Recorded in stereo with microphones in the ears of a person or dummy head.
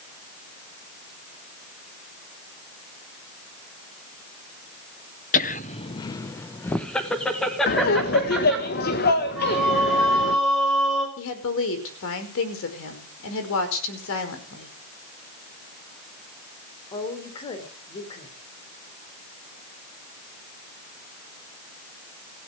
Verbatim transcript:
He had believed fine things of him and had watched him silently. Oh, you could, you could.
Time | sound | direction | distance
5.3 | laughter | 40° left (ahead or behind) | 0.6 m
7.7 | laughter | 50° left (ahead or behind) | 1.6 m
9.4 | singing | centre (ahead or behind) | 5.5 m
11.2 | a woman speaking | 75° left (ahead or behind) | 5 m
16.9 | a woman speaking | 25° left (ahead or behind) | 4 m